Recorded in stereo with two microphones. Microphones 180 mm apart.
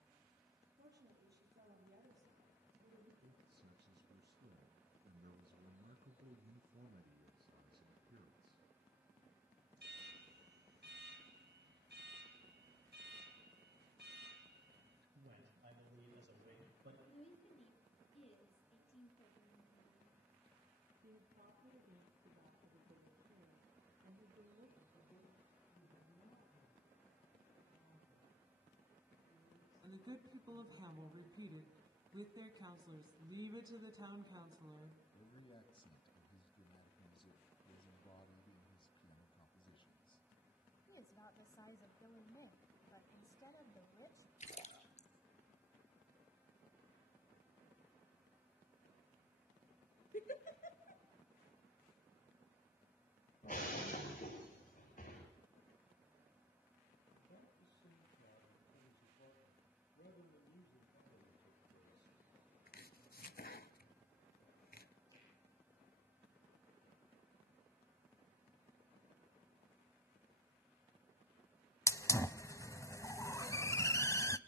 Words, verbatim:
Fortunately, she fell on the other side. Both sexes were still, and there was a remarkable uniformity in size and appearance. Right, I believe as a rape, but Louis Philippe is eighteen forty-nine. He was popular against the doctor of the Lord, and he was looking for him. And the good people of Hamel repeated with their counselors, "Leave it to the town councilor." Every accent of his dramatic music was embodied in his piano compositions. He is about the size of Billy Mink, but instead of the lips,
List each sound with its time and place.
0.8 s a woman speaking: 65° right (ahead or behind), 7 m
3.2 s a man speaking: 65° right (ahead or behind), 2 m
9.8 s an alarm: 70° right (ahead or behind), 3.5 m
15.2 s a man speaking: 75° right (ahead or behind), 9 m
17.1 s a woman speaking: 35° left (ahead or behind), 7 m
21.0 s a woman speaking: 55° right (ahead or behind), 2.5 m
24.8 s a woman speaking: 20° left (ahead or behind), 6.5 m
29.8 s a woman speaking: 25° right (ahead or behind), 2.5 m
35.1 s a man speaking: 25° left (ahead or behind), 1.8 m
40.9 s a woman speaking: 20° left (ahead or behind), 1.0 m
44.4 s a splash: 40° left (ahead or behind), 1.9 m
50.1 s a giggle: 50° left (ahead or behind), 0.9 m
53.4 s breaking glass: 45° left (ahead or behind), 8.5 m
57.1 s a man speaking: 70° left (ahead or behind), 5.5 m
62.7 s chopping: 60° left (ahead or behind), 0.5 m
65.1 s a finger snap: 20° left (ahead or behind), 9 m
71.9 s a hiss: 15° left (ahead or behind), 0.6 m